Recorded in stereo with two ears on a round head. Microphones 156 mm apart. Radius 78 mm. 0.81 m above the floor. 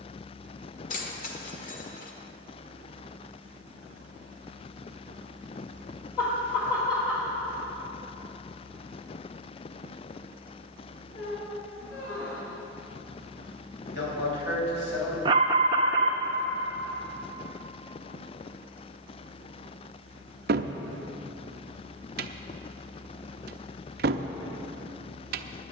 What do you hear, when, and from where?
0.9 s keys jangling: 50° left (ahead or behind), 1.3 m
6.2 s laughter: 20° left (ahead or behind), 1.4 m
11.2 s a squeak: 65° left (ahead or behind), 5.5 m
13.9 s a man speaking: 70° left (ahead or behind), 5 m
15.2 s an alarm: 25° right (ahead or behind), 1.0 m
20.5 s a cupboard door: 55° right (ahead or behind), 0.6 m